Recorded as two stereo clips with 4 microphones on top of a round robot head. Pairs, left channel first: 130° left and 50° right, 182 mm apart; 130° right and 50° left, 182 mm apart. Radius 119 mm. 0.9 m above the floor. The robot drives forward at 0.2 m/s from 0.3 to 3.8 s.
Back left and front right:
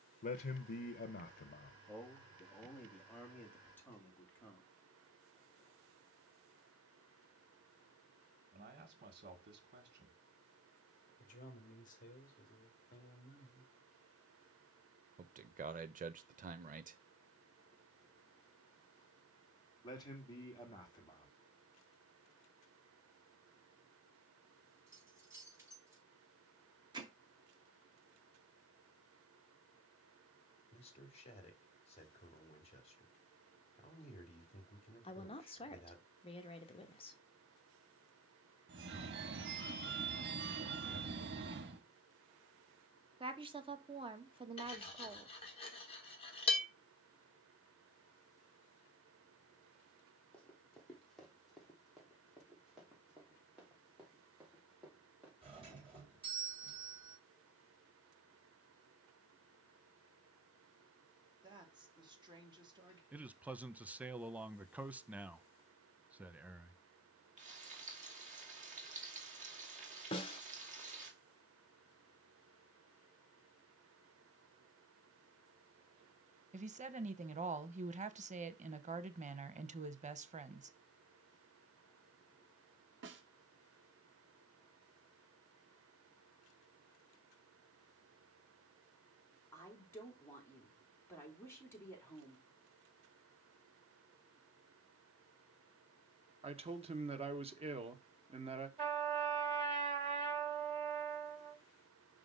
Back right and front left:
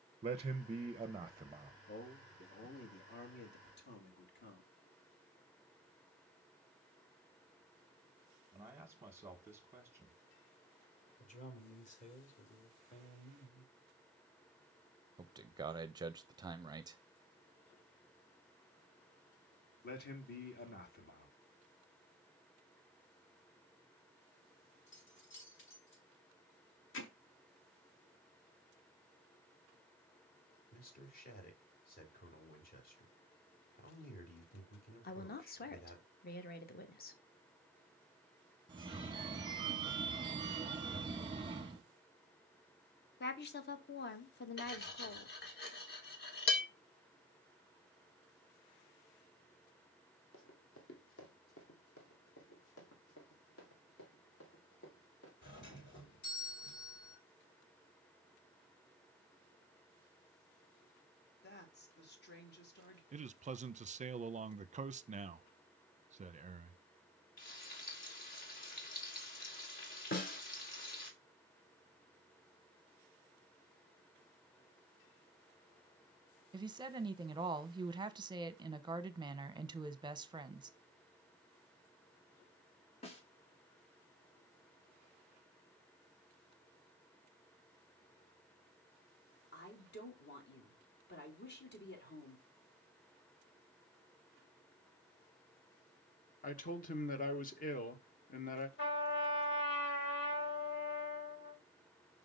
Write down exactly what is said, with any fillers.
Let him be anathema. Oh, if only the Army of the Potomac would come. And I ask myself this question. The drum in these sails was a fan on me. Hope to God I judged the time right. Let him be anathema. Mister Shattuck, said Colonel Winchester, how near do you think we can approach? I will not swear it, reiterated the witness. Wrap yourself up warm, for the night is cold. That's the strangest argument. It is pleasant to sail along the coast now, said Eric. If he said anything at all, he would have to say it in a guarded manner and to his best friends. I don't want you, but I wish you to be at home. I told him that I was ill and that I...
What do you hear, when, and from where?
0.2 s a man speaking: 100° left, 0.7 m; by 1.8 s 125° left, 0.8 m
1.9 s a man speaking: 140° right, 2 m; by 4.7 s 150° right, 2.5 m
8.5 s a man speaking: 30° right, 1.4 m
11.2 s a man speaking: straight behind, 1.9 m
15.2 s a man speaking: 15° right, 0.6 m
19.8 s a man speaking: 160° right, 2 m
24.9 s keys jangling: 125° right, 4 m
26.9 s hammering: 115° right, 1.4 m
30.7 s a man speaking: 170° right, 2.5 m
35.0 s a woman speaking: 165° right, 1.0 m
38.7 s a phone ringing: 20° right, 1.0 m
43.2 s a woman speaking: 110° right, 1.1 m
44.6 s cutlery clinking: 165° right, 1.6 m
50.3 s running footsteps: 145° right, 1.6 m; by 55.3 s 130° right, 4 m
55.4 s a doorbell: 110° right, 4.5 m
61.4 s a woman speaking: 110° right, 2 m
63.1 s a man speaking: 30° left, 0.6 m
67.4 s frying: 95° right, 2 m
70.1 s a snare drum: 170° right, 0.8 m
76.5 s a woman speaking: 10° right, 0.9 m
83.0 s a snare drum: 75° right, 1.3 m
89.5 s a woman speaking: 150° right, 3 m
96.4 s a man speaking: 100° right, 1.1 m
98.8 s a trumpet: 105° right, 4.5 m